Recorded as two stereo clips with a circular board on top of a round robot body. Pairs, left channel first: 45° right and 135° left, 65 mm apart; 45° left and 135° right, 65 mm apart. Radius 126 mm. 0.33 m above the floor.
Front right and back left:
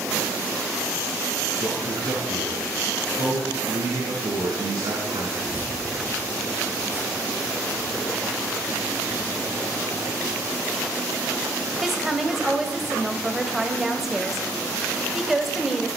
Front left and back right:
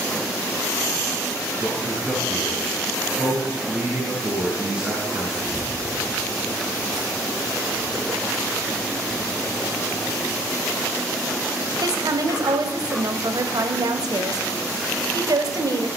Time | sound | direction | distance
1.6 | a man speaking | 150° left | 5.5 m
5.4 | keys jangling | 165° right | 5.5 m
11.8 | a woman speaking | 140° right | 2 m